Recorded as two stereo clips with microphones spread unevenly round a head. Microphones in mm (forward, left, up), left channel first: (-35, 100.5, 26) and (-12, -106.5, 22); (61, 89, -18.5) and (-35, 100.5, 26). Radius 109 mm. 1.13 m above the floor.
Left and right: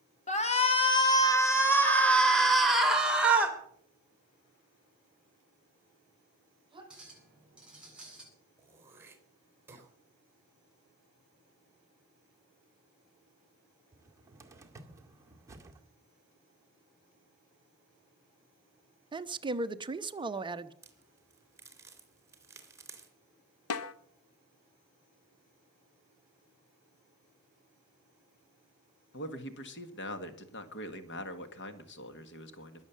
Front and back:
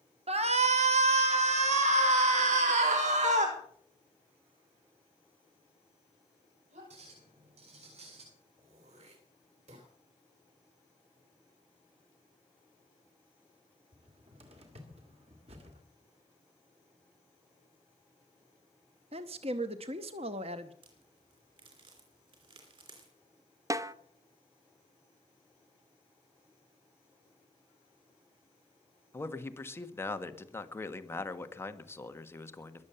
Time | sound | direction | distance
0.3 | a shout | 155° left | 2.5 m
6.9 | a clink | 170° right | 9.5 m
8.6 | throat clearing | 160° right | 3.5 m
13.9 | a cupboard door | 160° right | 1.9 m
19.1 | a man speaking | 140° right | 0.9 m
20.8 | a crack | 160° right | 3 m
23.7 | a snare drum | 115° left | 0.8 m
29.1 | a man speaking | 55° left | 1.6 m